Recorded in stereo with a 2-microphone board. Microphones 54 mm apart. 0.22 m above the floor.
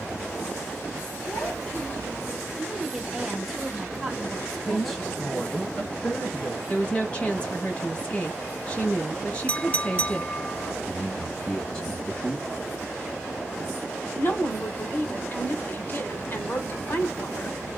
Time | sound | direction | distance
1.2 | a child speaking | 25° left (ahead or behind) | 2.5 m
2.6 | a woman speaking | centre (ahead or behind) | 1.2 m
4.7 | a woman speaking | 25° left (ahead or behind) | 1.1 m
6.7 | a woman speaking | 25° left (ahead or behind) | 1.2 m
9.5 | a clink | 25° left (ahead or behind) | 0.5 m
10.9 | a man speaking | 15° left (ahead or behind) | 1.5 m
14.2 | a woman speaking | 40° left (ahead or behind) | 1.4 m